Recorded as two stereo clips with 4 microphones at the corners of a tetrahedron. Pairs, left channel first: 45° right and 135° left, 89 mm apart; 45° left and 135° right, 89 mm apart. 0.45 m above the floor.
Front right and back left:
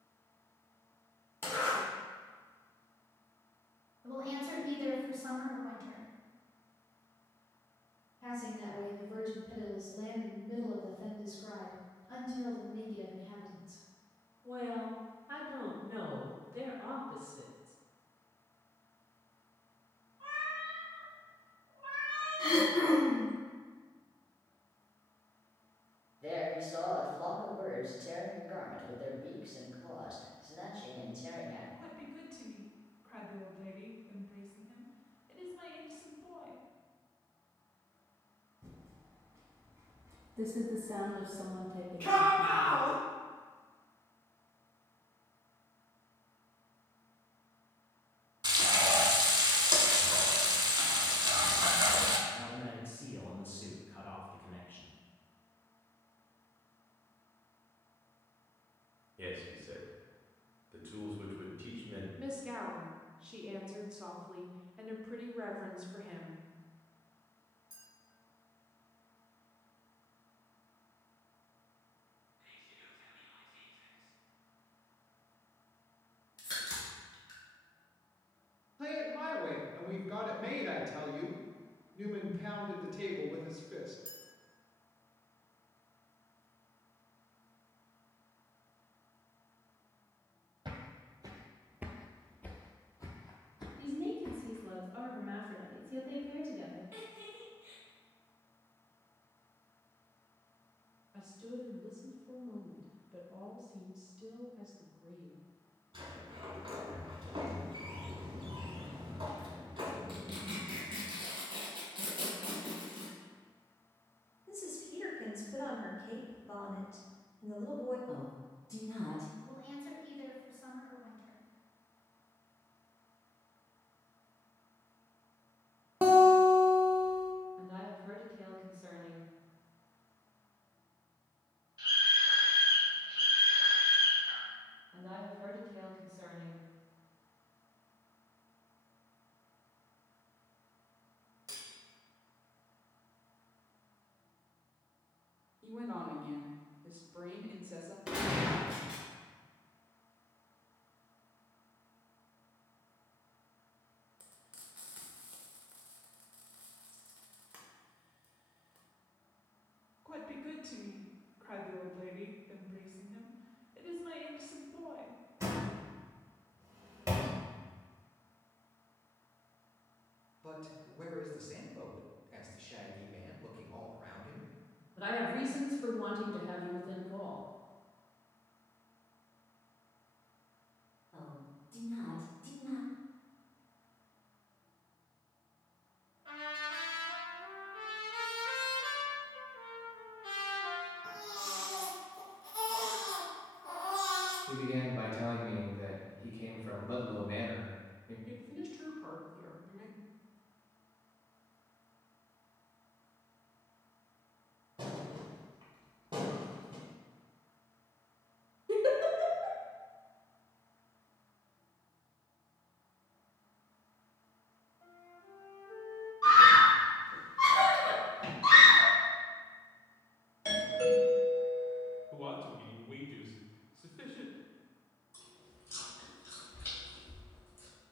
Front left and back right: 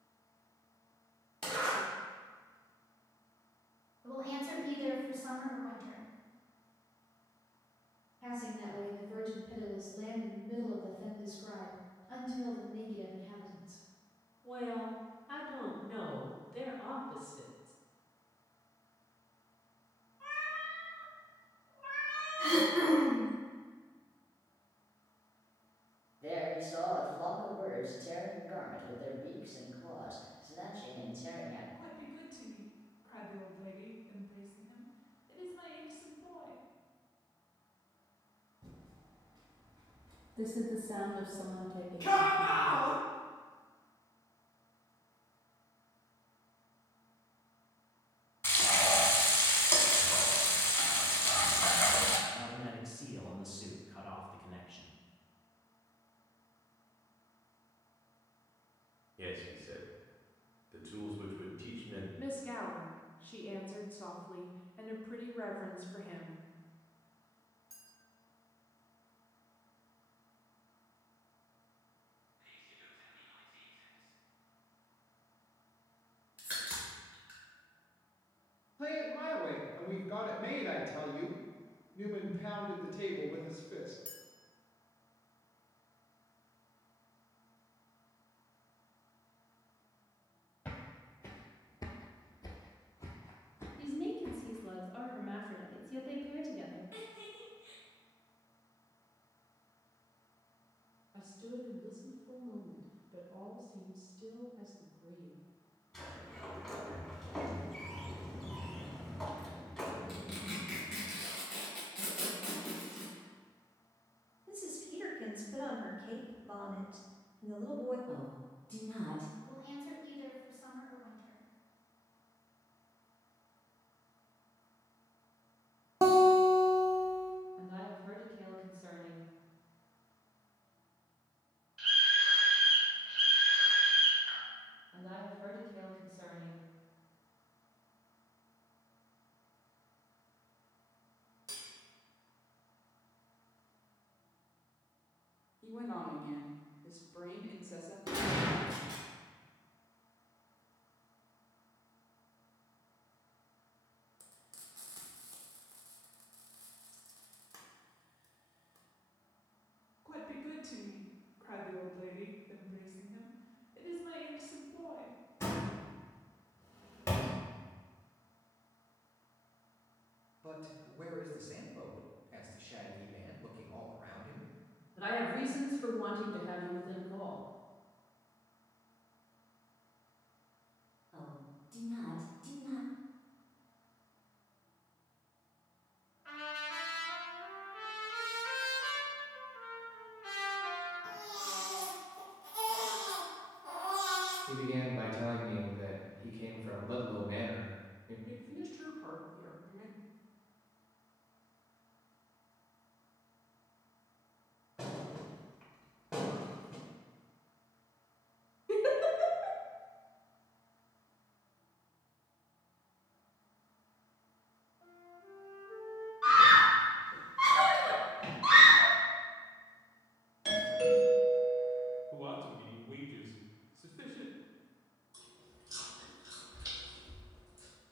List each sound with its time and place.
1.4 s a zipper: 20° right, 1.5 m
4.0 s a woman speaking: straight behind, 1.9 m
8.2 s a woman speaking: 35° right, 1.3 m
14.4 s a woman speaking: 125° left, 1.5 m
20.2 s a cat meowing: 125° left, 1.3 m
22.4 s throat clearing: 70° right, 1.8 m
26.2 s a man speaking: 160° right, 1.5 m
31.8 s a woman speaking: 30° left, 1.2 m
38.6 s typing on a keyboard: 165° right, 0.9 m
42.0 s a shout: 10° left, 1.9 m
48.4 s frying: 105° left, 0.6 m
52.3 s a man speaking: 55° right, 0.9 m
59.2 s a man speaking: 175° right, 1.0 m
62.2 s a woman speaking: 75° left, 0.7 m
67.7 s a clink: 130° left, 1.3 m
72.4 s whispering: 155° right, 0.8 m
76.4 s a crack: 65° right, 1.4 m
78.8 s a woman speaking: 50° left, 0.8 m
84.0 s a clink: 120° left, 0.7 m
90.7 s footsteps: 115° left, 1.0 m; by 94.7 s 20° right, 1.8 m
93.8 s a woman speaking: 140° left, 1.1 m
96.9 s a giggle: straight behind, 1.4 m
101.1 s a woman speaking: 145° right, 1.4 m
105.9 s a sliding door: 130° left, 0.8 m
110.1 s tearing paper: 140° left, 1.7 m
114.5 s a woman speaking: 70° right, 1.1 m
118.1 s a woman speaking: 20° right, 1.6 m
119.4 s a woman speaking: 10° left, 1.6 m
126.0 s a guitar: 170° right, 0.6 m
127.6 s a woman speaking: 170° right, 0.8 m
131.8 s a scream: 140° left, 1.8 m
134.9 s a woman speaking: 170° right, 1.9 m
141.5 s cutlery clinking: straight behind, 0.8 m
145.6 s a woman speaking: 85° left, 0.9 m
148.1 s a gunshot: 150° right, 1.0 m
154.2 s frying: 155° right, 0.7 m
160.1 s a woman speaking: 25° left, 1.1 m
165.4 s a door slam: 95° left, 0.9 m
170.4 s a man speaking: 115° right, 1.1 m
175.0 s a woman speaking: 10° right, 1.6 m
181.1 s a woman speaking: 55° right, 1.4 m
186.2 s a trumpet: 140° left, 1.5 m
191.0 s a baby crying: 80° right, 1.9 m
194.5 s a man speaking: 95° right, 1.4 m
198.2 s a woman speaking: 145° right, 1.1 m
204.8 s a thud: 140° left, 1.2 m
208.7 s a giggle: 125° left, 0.9 m
214.8 s a flute: 5° left, 0.6 m
216.2 s a scream: 55° right, 1.9 m
220.4 s a doorbell: 45° right, 1.8 m
222.1 s a man speaking: 115° right, 0.9 m
225.1 s chewing: 100° right, 1.6 m